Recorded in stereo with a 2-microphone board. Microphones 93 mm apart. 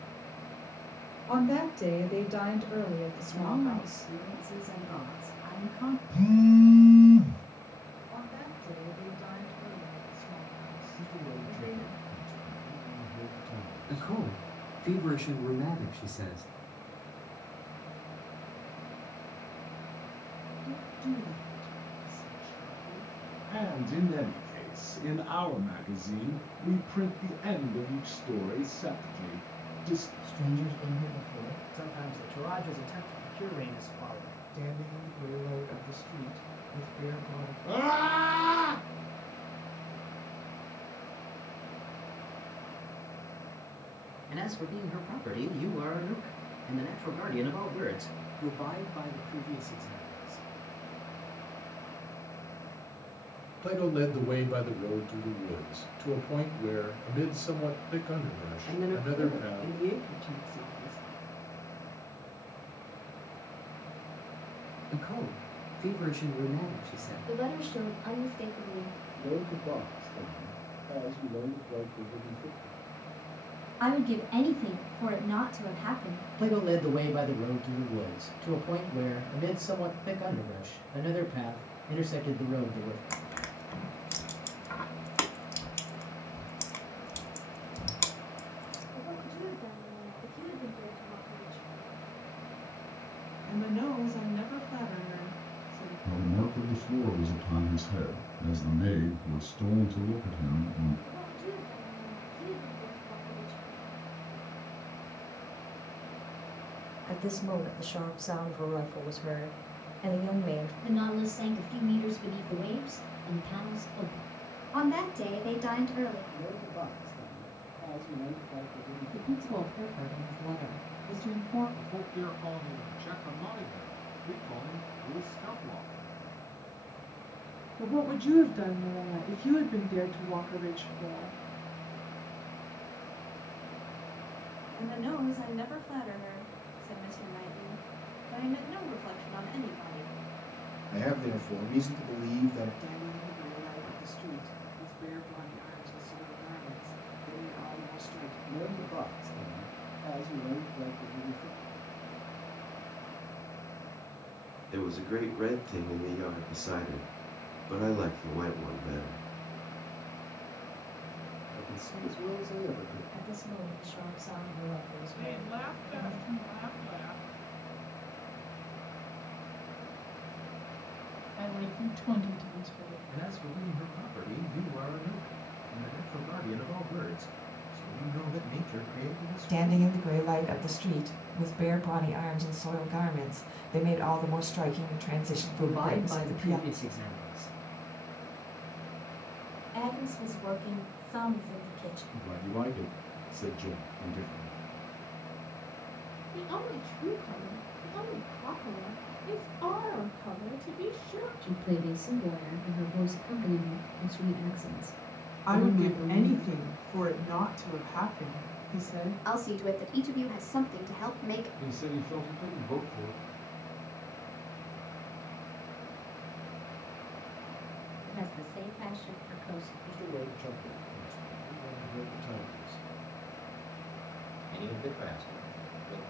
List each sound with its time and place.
1.3 s a woman speaking: 45° left (ahead or behind), 2.5 m
3.3 s a woman speaking: 15° left (ahead or behind), 1.2 m
6.1 s a phone buzzing: 15° left (ahead or behind), 0.8 m
8.1 s a woman speaking: 20° right (ahead or behind), 2.5 m
11.0 s a man speaking: 5° right (ahead or behind), 3 m
13.9 s a man speaking: 50° left (ahead or behind), 2.5 m
20.6 s a woman speaking: 20° left (ahead or behind), 1.5 m
23.5 s a man speaking: 15° right (ahead or behind), 1.5 m
30.2 s a man speaking: 55° left (ahead or behind), 2.5 m
31.7 s a man speaking: 15° left (ahead or behind), 1.6 m
34.5 s a woman speaking: 25° left (ahead or behind), 1.7 m
37.6 s a scream: 25° left (ahead or behind), 1.9 m
44.3 s a man speaking: 5° right (ahead or behind), 1.6 m
48.4 s a man speaking: 35° left (ahead or behind), 1.6 m
53.6 s a man speaking: 30° left (ahead or behind), 2 m
58.7 s a woman speaking: 5° right (ahead or behind), 1.8 m
64.9 s a man speaking: 45° left (ahead or behind), 1.9 m
67.3 s a woman speaking: 15° right (ahead or behind), 2 m
69.2 s a man speaking: 15° right (ahead or behind), 2.0 m
73.8 s a woman speaking: 25° right (ahead or behind), 1.4 m
76.4 s a man speaking: 20° right (ahead or behind), 1.3 m
83.1 s crushing: 30° left (ahead or behind), 0.5 m
88.9 s a woman speaking: 15° right (ahead or behind), 1.2 m
93.4 s a woman speaking: 50° left (ahead or behind), 2.5 m
96.0 s a man speaking: 5° right (ahead or behind), 3 m
101.0 s a woman speaking: centre (ahead or behind), 1.9 m
107.1 s a woman speaking: 10° left (ahead or behind), 1.2 m
110.8 s a woman speaking: 25° right (ahead or behind), 2 m
114.7 s a woman speaking: 15° left (ahead or behind), 1.5 m
116.3 s a man speaking: 15° left (ahead or behind), 1.3 m
119.1 s a woman speaking: 25° right (ahead or behind), 1.6 m
121.8 s a man speaking: 15° right (ahead or behind), 1.2 m
127.8 s a woman speaking: 25° left (ahead or behind), 1.9 m
134.7 s a woman speaking: 15° left (ahead or behind), 1.6 m
140.9 s a man speaking: 35° left (ahead or behind), 1.9 m
142.8 s a woman speaking: centre (ahead or behind), 2.5 m
148.5 s a man speaking: 35° left (ahead or behind), 1.3 m
154.7 s a man speaking: 5° right (ahead or behind), 2.5 m
161.5 s a man speaking: 25° left (ahead or behind), 1.1 m
163.1 s a woman speaking: centre (ahead or behind), 2.5 m
165.2 s a woman speaking: centre (ahead or behind), 1.4 m
171.4 s a woman speaking: 10° left (ahead or behind), 1.0 m
173.1 s a man speaking: 30° right (ahead or behind), 1.9 m
179.5 s a woman speaking: 5° right (ahead or behind), 1.2 m
185.6 s a man speaking: 15° right (ahead or behind), 1.4 m
189.7 s a woman speaking: 20° left (ahead or behind), 1.7 m
192.1 s a man speaking: 20° left (ahead or behind), 1.1 m
196.3 s a woman speaking: 50° left (ahead or behind), 2 m
201.4 s a woman speaking: 20° right (ahead or behind), 2.5 m
205.5 s a woman speaking: 30° left (ahead or behind), 1.3 m
209.2 s a woman speaking: 35° left (ahead or behind), 1.3 m
211.6 s a man speaking: 15° left (ahead or behind), 1.7 m
218.1 s a woman speaking: 30° left (ahead or behind), 2.5 m
219.9 s a man speaking: 15° left (ahead or behind), 1.6 m
224.5 s a man speaking: 35° left (ahead or behind), 2.0 m